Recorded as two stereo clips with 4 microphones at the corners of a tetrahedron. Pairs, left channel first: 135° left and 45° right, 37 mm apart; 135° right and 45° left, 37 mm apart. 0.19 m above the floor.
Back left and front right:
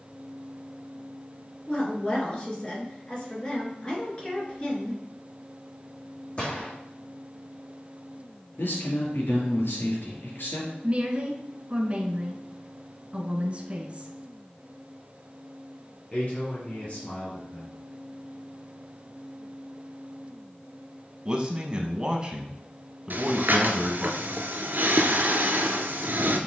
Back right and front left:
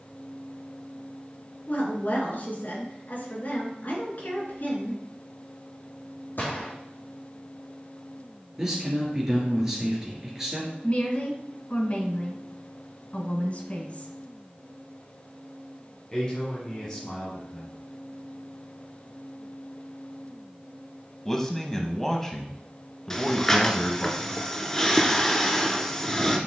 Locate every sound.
1.7 s a woman speaking: 165° right, 2.5 m
6.4 s a gunshot: 170° right, 4 m
8.6 s a man speaking: 125° left, 3 m
10.8 s a woman speaking: 95° right, 1.6 m
16.1 s a man speaking: 165° left, 2 m
21.2 s a man speaking: 60° right, 1.1 m
23.1 s breathing: 55° right, 1.1 m